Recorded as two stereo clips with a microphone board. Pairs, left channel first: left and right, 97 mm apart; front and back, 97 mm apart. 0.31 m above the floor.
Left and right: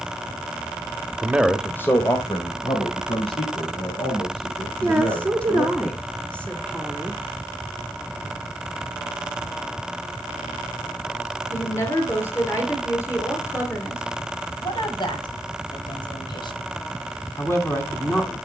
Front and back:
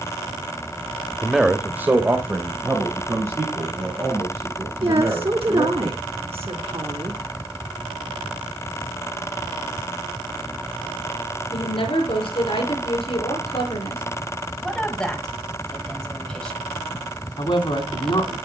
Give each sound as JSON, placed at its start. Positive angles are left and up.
{"t": 1.2, "sound": "a man speaking", "azimuth_deg": -90, "distance_m": 0.9}
{"t": 4.8, "sound": "a woman speaking", "azimuth_deg": 165, "distance_m": 3.5}
{"t": 11.5, "sound": "a woman speaking", "azimuth_deg": 30, "distance_m": 4.5}
{"t": 14.6, "sound": "a woman speaking", "azimuth_deg": 80, "distance_m": 2.0}
{"t": 17.4, "sound": "a woman speaking", "azimuth_deg": 30, "distance_m": 3.0}